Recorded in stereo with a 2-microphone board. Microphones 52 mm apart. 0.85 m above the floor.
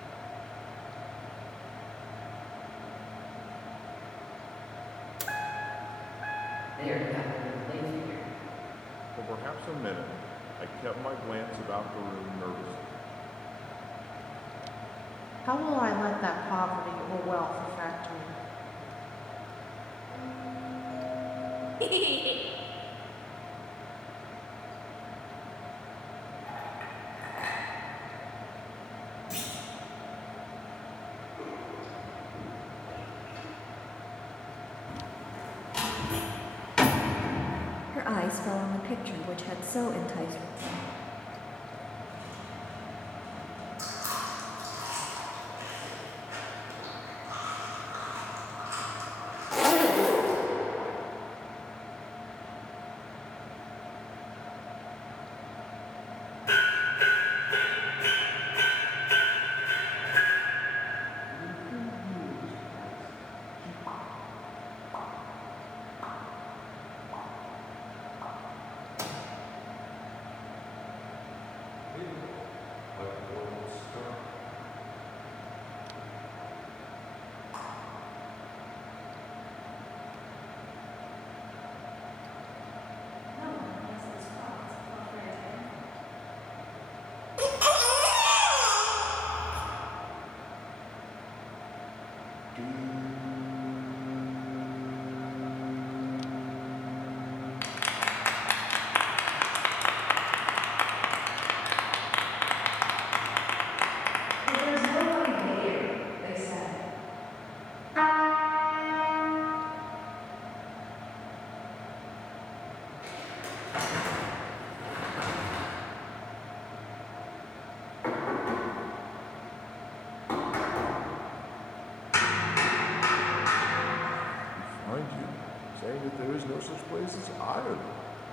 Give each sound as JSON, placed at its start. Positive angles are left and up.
{"t": 5.2, "sound": "a chime", "side_deg": -5, "distance_m": 0.8}
{"t": 6.7, "sound": "a man speaking", "side_deg": -25, "distance_m": 3.5}
{"t": 9.2, "sound": "a man speaking", "side_deg": -30, "distance_m": 0.7}
{"t": 15.4, "sound": "a woman speaking", "side_deg": 30, "distance_m": 0.8}
{"t": 20.1, "sound": "a bell", "side_deg": 65, "distance_m": 1.8}
{"t": 21.8, "sound": "a giggle", "side_deg": -60, "distance_m": 0.5}
{"t": 26.5, "sound": "a clink", "side_deg": 35, "distance_m": 2.5}
{"t": 29.3, "sound": "a clunk", "side_deg": -10, "distance_m": 2.5}
{"t": 31.4, "sound": "writing", "side_deg": 25, "distance_m": 4.0}
{"t": 34.9, "sound": "a door slam", "side_deg": 15, "distance_m": 2.0}
{"t": 37.9, "sound": "a woman speaking", "side_deg": 30, "distance_m": 0.8}
{"t": 40.6, "sound": "a rattle", "side_deg": -50, "distance_m": 1.7}
{"t": 43.8, "sound": "chewing", "side_deg": -80, "distance_m": 2.0}
{"t": 49.5, "sound": "a zipper", "side_deg": 0, "distance_m": 1.1}
{"t": 56.5, "sound": "hammering", "side_deg": 75, "distance_m": 1.5}
{"t": 61.3, "sound": "a man speaking", "side_deg": 30, "distance_m": 1.1}
{"t": 63.9, "sound": "a pop", "side_deg": 25, "distance_m": 1.6}
{"t": 69.0, "sound": "a microwave", "side_deg": -70, "distance_m": 1.0}
{"t": 71.9, "sound": "a man speaking", "side_deg": 45, "distance_m": 3.0}
{"t": 77.5, "sound": "a clap", "side_deg": -25, "distance_m": 3.0}
{"t": 83.3, "sound": "a woman speaking", "side_deg": -70, "distance_m": 3.5}
{"t": 87.4, "sound": "a baby crying", "side_deg": -35, "distance_m": 1.0}
{"t": 92.5, "sound": "singing", "side_deg": -15, "distance_m": 1.4}
{"t": 97.6, "sound": "a clap", "side_deg": 50, "distance_m": 0.8}
{"t": 104.5, "sound": "a woman speaking", "side_deg": -80, "distance_m": 3.5}
{"t": 108.0, "sound": "a trumpet", "side_deg": 0, "distance_m": 2.0}
{"t": 113.0, "sound": "crumpling", "side_deg": -40, "distance_m": 3.0}
{"t": 118.0, "sound": "knocking", "side_deg": 45, "distance_m": 2.5}
{"t": 122.1, "sound": "hammering", "side_deg": 80, "distance_m": 1.2}
{"t": 124.5, "sound": "a man speaking", "side_deg": 45, "distance_m": 0.5}